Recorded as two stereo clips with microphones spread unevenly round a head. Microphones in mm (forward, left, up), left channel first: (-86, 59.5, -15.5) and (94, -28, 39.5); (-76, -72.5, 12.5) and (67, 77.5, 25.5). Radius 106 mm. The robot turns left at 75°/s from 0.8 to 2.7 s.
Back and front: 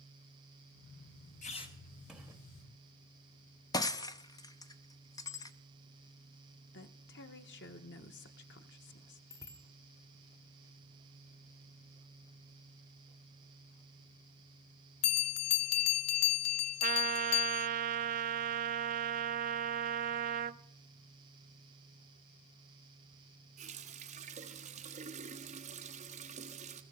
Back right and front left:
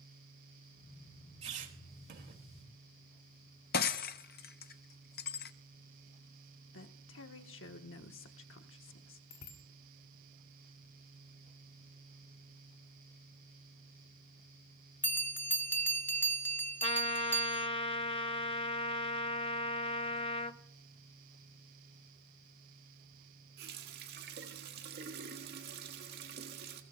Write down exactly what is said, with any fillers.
But Terry showed no such consciousness.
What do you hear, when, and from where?
1.4 s a squeak: 100° left, 1.7 m; by 2.4 s 20° left, 1.7 m
3.7 s breaking glass: 120° right, 0.7 m
6.7 s a woman speaking: 165° right, 1.3 m
9.3 s a bicycle bell: 125° right, 2.5 m
15.0 s a bell: 145° left, 0.6 m
16.8 s a trumpet: 65° right, 0.7 m
23.6 s a running tap: 15° left, 1.4 m